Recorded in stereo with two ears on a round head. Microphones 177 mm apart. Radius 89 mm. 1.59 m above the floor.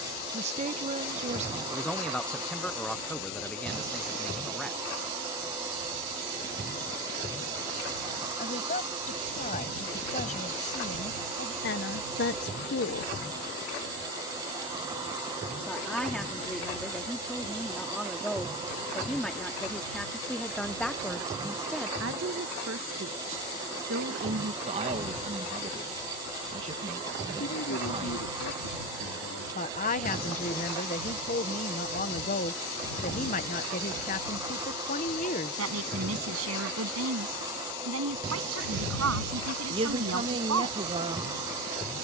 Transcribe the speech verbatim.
The staterooms were... It was only about September or October that I began to think of making a wrap. I was rather surprised at the pleasure of seeing... Oh, Anna, that's proof. But I happen to remember that he told me not long ago that he might not get his tapestry had gone backwards. Instead, after his first speech, filled in his files unedited. Such a thing didn't really do the tapestry. But I happen to remember that he told me not long ago that he might not get his captaincy for twenty years. That makes him miss his share of good things. And then he is quite certain to cross and think it is somebody else's fault. He isn't coming yet awhile.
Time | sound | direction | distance
0.3 | a woman speaking | 35° right (ahead or behind) | ?
1.7 | a man speaking | 5° left (ahead or behind) | ?
8.4 | a woman speaking | 40° left (ahead or behind) | ?
11.6 | a woman speaking | 55° left (ahead or behind) | ?
15.7 | a woman speaking | 5° left (ahead or behind) | ?
20.3 | a woman speaking | 5° left (ahead or behind) | ?
22.0 | a woman speaking | 70° right (ahead or behind) | ?
24.6 | a man speaking | 35° right (ahead or behind) | ?
27.4 | a man speaking | 85° left | ?
29.6 | a woman speaking | 40° left (ahead or behind) | ?
35.6 | a woman speaking | 85° right | ?
39.7 | a woman speaking | 25° right (ahead or behind) | ?